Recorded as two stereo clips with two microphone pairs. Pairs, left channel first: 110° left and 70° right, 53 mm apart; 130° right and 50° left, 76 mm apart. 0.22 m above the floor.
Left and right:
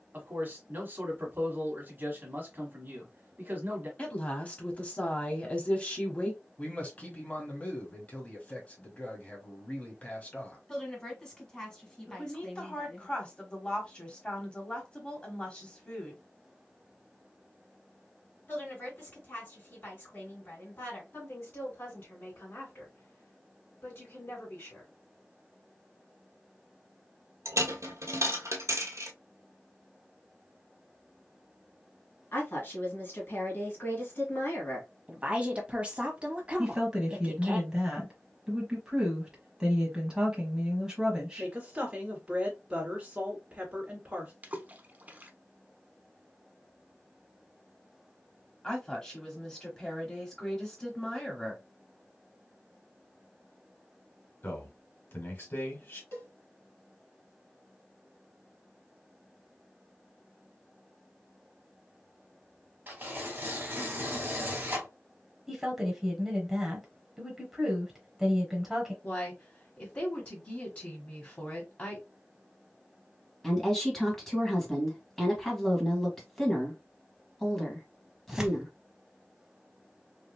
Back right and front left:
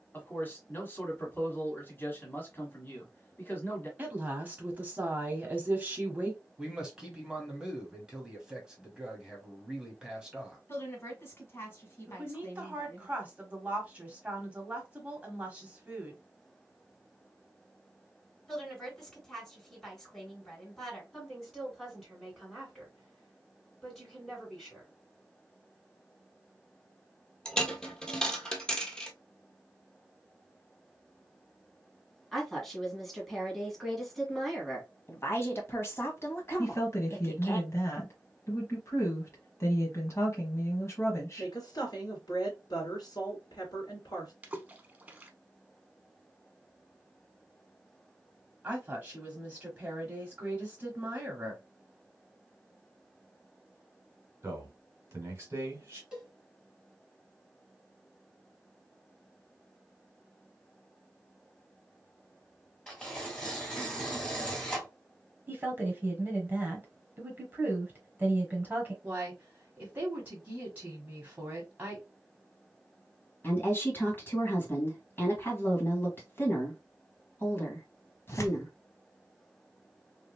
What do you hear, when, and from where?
0.1 s a man speaking: 85° right, 1.5 m
4.0 s a woman speaking: 85° left, 1.2 m
6.6 s a man speaking: 115° left, 1.3 m
10.7 s a woman speaking: 175° right, 1.6 m
12.1 s a woman speaking: 85° left, 1.3 m
18.5 s a woman speaking: 145° left, 2.5 m
21.1 s a woman speaking: 145° left, 2.5 m
27.4 s a dropped coin: 50° right, 0.9 m
32.3 s a woman speaking: 140° left, 1.8 m
35.1 s a woman speaking: 115° right, 1.2 m
36.6 s a woman speaking: 135° right, 1.2 m
41.4 s a woman speaking: 135° right, 1.9 m
44.4 s a splash: 20° right, 0.7 m
48.6 s a woman speaking: 60° left, 1.0 m
54.4 s a man speaking: 95° left, 2.0 m
56.1 s a cowbell: 130° left, 2.5 m
62.9 s tearing paper: 60° right, 2.0 m
65.5 s a woman speaking: 10° left, 1.1 m
69.0 s a woman speaking: 90° left, 1.3 m
73.4 s a woman speaking: 170° right, 1.6 m
78.3 s tearing paper: 140° right, 0.7 m